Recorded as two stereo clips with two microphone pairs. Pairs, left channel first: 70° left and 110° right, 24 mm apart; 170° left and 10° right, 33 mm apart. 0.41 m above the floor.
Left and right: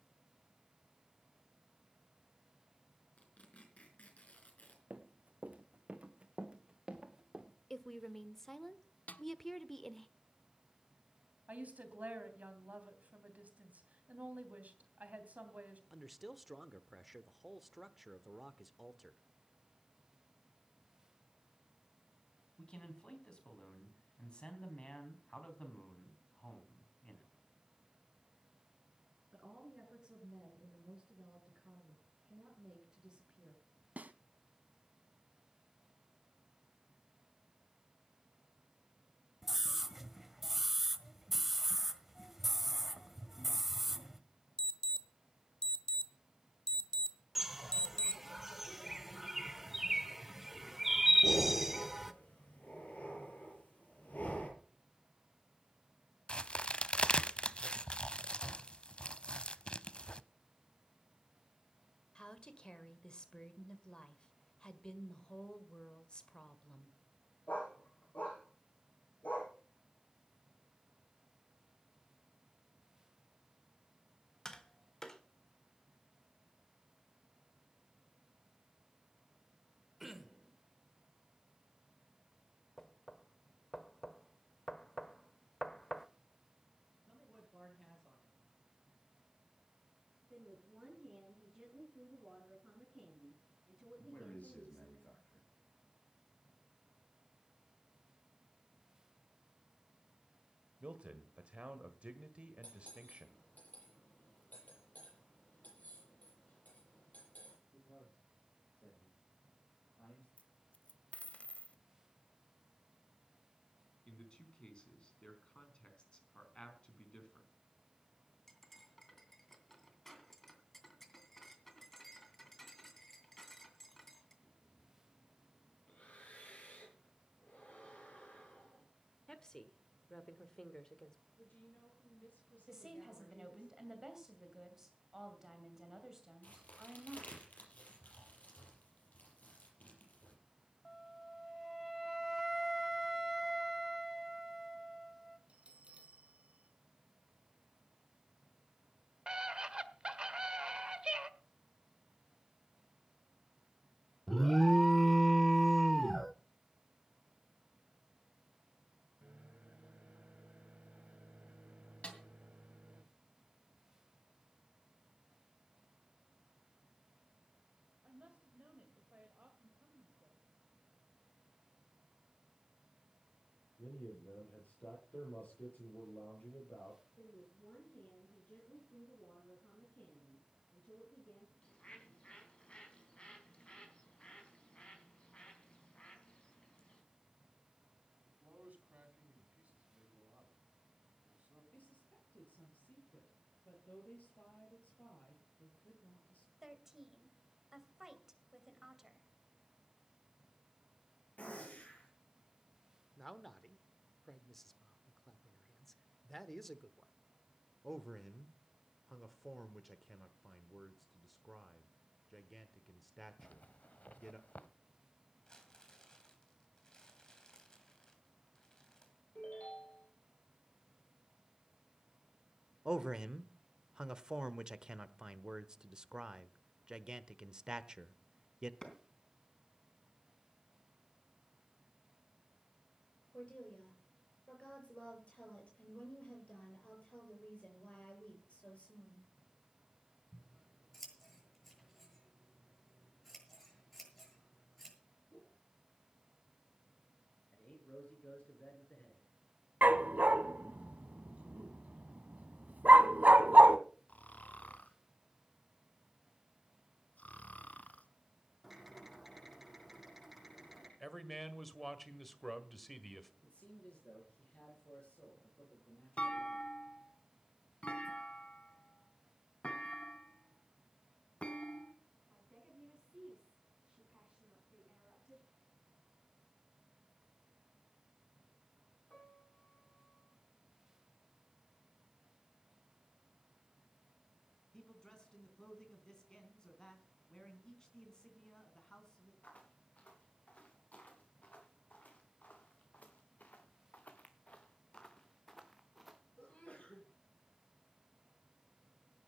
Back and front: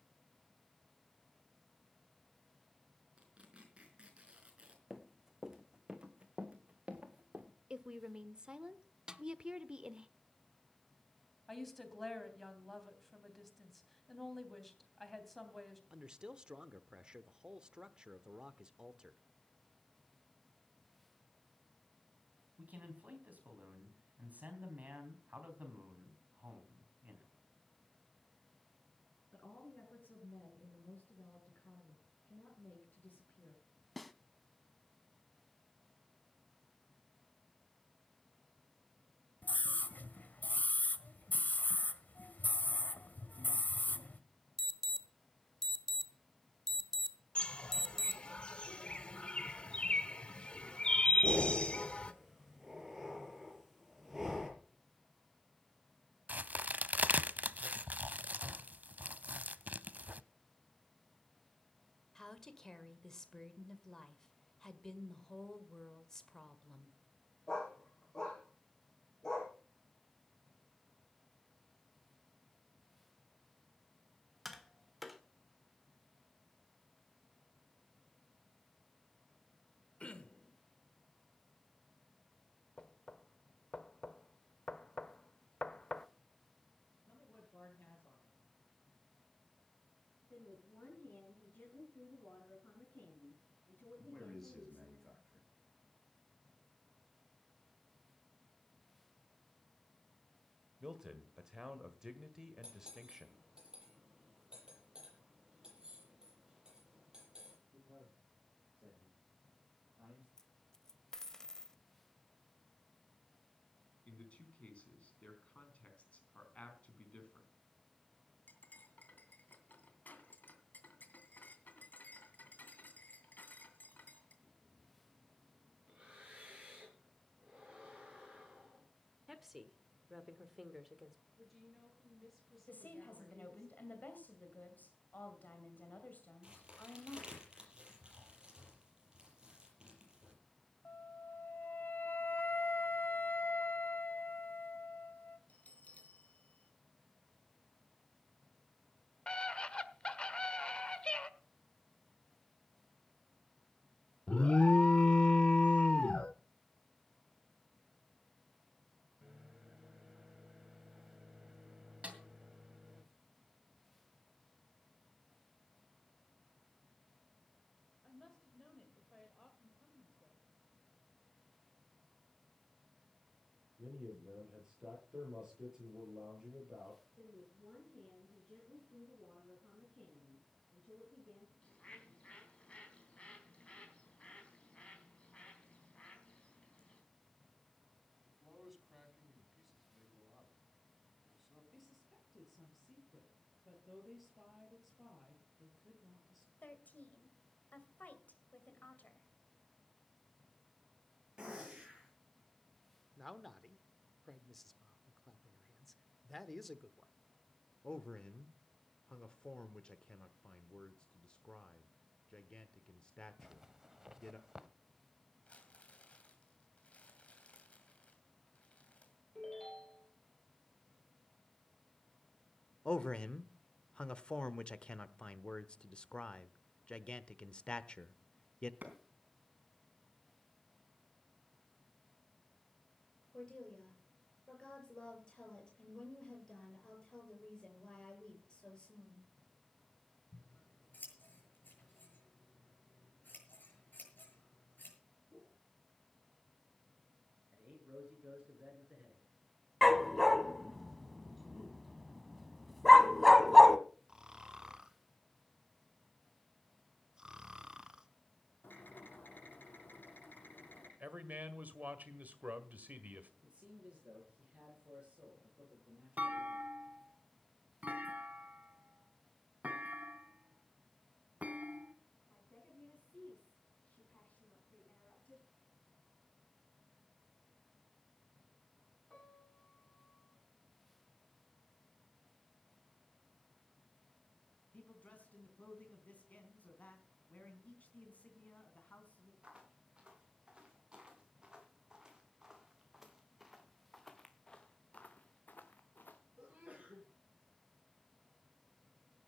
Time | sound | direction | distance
3.2 | tearing paper | 45° left | 4.5 m
4.9 | running footsteps | 100° right | 2 m
7.7 | a woman speaking | 20° left | 0.9 m
9.1 | a snare drum | 55° left | 0.6 m
11.5 | a woman speaking | 110° right | 3 m
15.9 | a man speaking | 20° right | 0.8 m
22.6 | a man speaking | 20° left | 3.5 m
29.3 | a woman speaking | 175° right | 4.5 m
34.0 | a snare drum | 110° right | 0.7 m
39.4 | a scream | 165° left | 1.7 m
44.6 | an alarm | 105° left | 1.1 m
47.4 | a bird | 170° left | 1.2 m
51.2 | breathing | 70° left | 5.5 m
56.3 | a crack | 25° left | 0.5 m
62.1 | a woman speaking | 105° left | 1.6 m
67.5 | a dog barking | 95° left | 7 m
74.5 | tapping | 80° left | 1.5 m
80.0 | throat clearing | 165° left | 1.3 m
82.8 | knocking | 130° left | 0.9 m
87.1 | a man speaking | 155° left | 6.5 m
90.3 | a woman speaking | 175° left | 5 m
94.0 | a man speaking | 90° left | 8.5 m
100.8 | a man speaking | 85° right | 1.4 m
102.6 | cutlery clinking | 55° left | 8 m
107.7 | a man speaking | 35° left | 8.5 m
110.4 | a dropped coin | 100° left | 0.6 m
114.1 | a man speaking | 120° left | 4 m
118.5 | cutlery clinking | 150° left | 2.5 m
124.4 | breathing | 50° left | 8 m
129.3 | a woman speaking | 75° left | 1.4 m
131.4 | a woman speaking | 75° left | 8 m
132.7 | a woman speaking | straight behind | 2.5 m
136.4 | a crack | 50° left | 5.5 m
140.8 | a flute | 165° left | 0.5 m
145.5 | a bell | 155° right | 2.5 m
149.3 | a scream | 155° right | 1.4 m
154.3 | an alarm | 145° left | 0.6 m
159.2 | a microwave | 95° right | 1.8 m
162.0 | a snare drum | 35° left | 2.5 m
168.0 | a woman speaking | 120° right | 2.0 m
173.8 | a man speaking | 55° left | 8.5 m
177.2 | a woman speaking | 80° left | 6 m
181.6 | a bird | 115° left | 4 m
188.2 | a man speaking | 100° right | 4 m
191.7 | a woman speaking | 75° left | 7 m
196.6 | a woman speaking | 175° left | 2.5 m
201.4 | a gunshot | 50° left | 8.5 m
203.2 | a man speaking | 110° left | 0.9 m
207.8 | a man speaking | 150° left | 1.0 m
213.4 | a zipper | 65° left | 0.8 m
215.5 | crumpling | 130° left | 3 m
219.3 | a ringtone | 95° left | 6 m
222.8 | a man speaking | 165° right | 0.9 m
228.8 | a clap | 15° left | 3.5 m
233.3 | a woman speaking | 105° left | 7.5 m
240.3 | scissors | 150° left | 7 m
245.3 | a whoosh | 75° left | 7 m
247.5 | a man speaking | 45° left | 7.5 m
249.8 | a dog barking | 105° right | 1.1 m
254.1 | snoring | 60° left | 1.0 m
258.6 | typing on a keyboard | 165° left | 7.5 m
261.0 | a man speaking | 10° right | 1.6 m
263.4 | a man speaking | 40° left | 8.5 m
266.2 | a clunk | 30° left | 1.7 m
272.3 | a woman speaking | 155° right | 4.5 m
279.1 | a piano | 115° left | 3.5 m
284.7 | a man speaking | 130° left | 3 m
289.4 | footsteps | 45° left | 8 m
296.4 | a sneeze | 40° left | 9 m